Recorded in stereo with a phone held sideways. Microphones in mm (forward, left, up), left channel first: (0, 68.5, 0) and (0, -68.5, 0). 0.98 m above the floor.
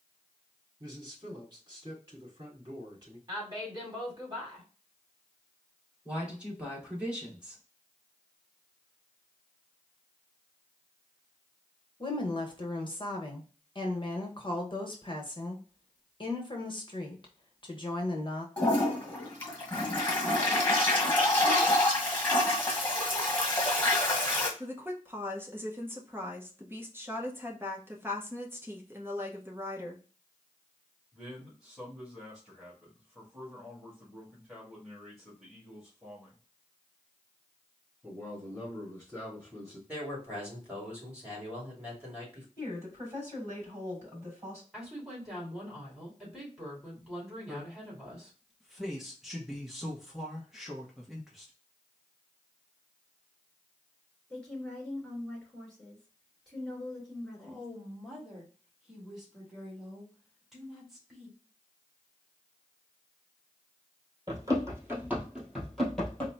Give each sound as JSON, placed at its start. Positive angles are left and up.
{"t": 0.8, "sound": "a man speaking", "side_deg": -30, "distance_m": 2.5}
{"t": 3.3, "sound": "a woman speaking", "side_deg": -30, "distance_m": 2.0}
{"t": 6.0, "sound": "a woman speaking", "side_deg": -10, "distance_m": 2.5}
{"t": 12.0, "sound": "a woman speaking", "side_deg": 35, "distance_m": 1.0}
{"t": 18.6, "sound": "a toilet flushing", "side_deg": 15, "distance_m": 1.5}
{"t": 24.6, "sound": "a woman speaking", "side_deg": -15, "distance_m": 0.9}
{"t": 31.1, "sound": "a man speaking", "side_deg": 0, "distance_m": 1.9}
{"t": 38.0, "sound": "a man speaking", "side_deg": 0, "distance_m": 2.0}
{"t": 39.9, "sound": "a man speaking", "side_deg": -10, "distance_m": 2.5}
{"t": 42.6, "sound": "a woman speaking", "side_deg": -20, "distance_m": 3.0}
{"t": 44.7, "sound": "a woman speaking", "side_deg": -5, "distance_m": 3.0}
{"t": 47.5, "sound": "a man speaking", "side_deg": 0, "distance_m": 0.9}
{"t": 54.3, "sound": "a woman speaking", "side_deg": 5, "distance_m": 2.5}
{"t": 57.4, "sound": "a woman speaking", "side_deg": 0, "distance_m": 1.8}
{"t": 64.3, "sound": "running footsteps", "side_deg": -30, "distance_m": 1.6}